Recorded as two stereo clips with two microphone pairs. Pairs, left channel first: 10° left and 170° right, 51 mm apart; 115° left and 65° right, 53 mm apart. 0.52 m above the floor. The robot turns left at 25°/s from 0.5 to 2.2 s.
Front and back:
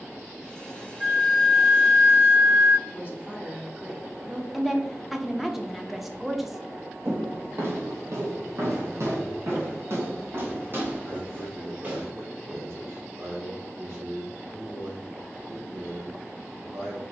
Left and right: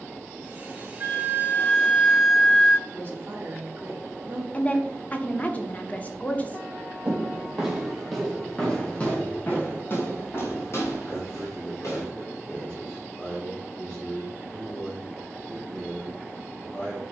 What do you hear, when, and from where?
1.0 s a flute: 115° right, 1.3 m; by 2.8 s 145° right, 1.3 m
2.9 s a woman speaking: 110° right, 1.5 m
4.5 s a woman speaking: 105° left, 0.7 m
7.0 s footsteps: 135° right, 1.4 m; by 12.0 s 135° left, 2 m
11.0 s a man speaking: 175° right, 1.3 m